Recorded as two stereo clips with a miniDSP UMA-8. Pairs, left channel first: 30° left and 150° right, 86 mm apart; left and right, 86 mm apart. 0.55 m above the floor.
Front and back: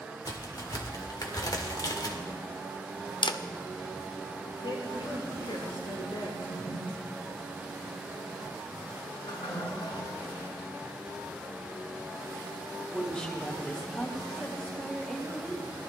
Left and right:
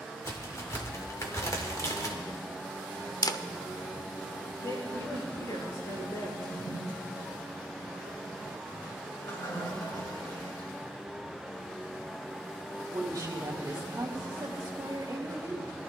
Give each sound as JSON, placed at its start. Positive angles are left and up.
{"t": 0.2, "sound": "a crack", "azimuth_deg": 50, "distance_m": 1.9}
{"t": 3.2, "sound": "a camera shutter", "azimuth_deg": 45, "distance_m": 0.5}
{"t": 4.6, "sound": "a woman speaking", "azimuth_deg": 60, "distance_m": 6.5}
{"t": 6.4, "sound": "a toilet flushing", "azimuth_deg": 40, "distance_m": 4.0}
{"t": 12.9, "sound": "a woman speaking", "azimuth_deg": -45, "distance_m": 3.0}